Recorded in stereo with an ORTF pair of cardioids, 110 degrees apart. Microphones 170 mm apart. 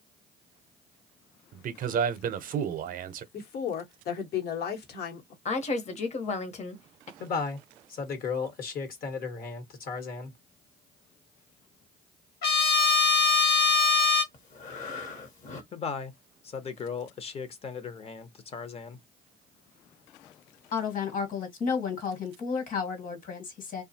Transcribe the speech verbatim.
Because I've been a fool, I answer. Before, there had been a lifetime... I chose the Duke of Wellington. Goodbye, said the girl as she extended her hand to Tarzan. Goodbye, said the girl as she extended her hand to Tarzan. Otto van Arkel lets no one call him fool or coward, Lord Prince, he said.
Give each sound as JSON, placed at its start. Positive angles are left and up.
{"t": 1.5, "sound": "a man speaking", "azimuth_deg": -55, "distance_m": 0.7}
{"t": 3.3, "sound": "a woman speaking", "azimuth_deg": 70, "distance_m": 1.2}
{"t": 5.5, "sound": "a woman speaking", "azimuth_deg": 40, "distance_m": 1.0}
{"t": 7.2, "sound": "a man speaking", "azimuth_deg": 60, "distance_m": 1.3}
{"t": 12.4, "sound": "a trumpet", "azimuth_deg": 65, "distance_m": 1.4}
{"t": 14.3, "sound": "breathing", "azimuth_deg": 50, "distance_m": 1.1}
{"t": 15.7, "sound": "a man speaking", "azimuth_deg": 35, "distance_m": 0.7}
{"t": 20.7, "sound": "a woman speaking", "azimuth_deg": 50, "distance_m": 1.5}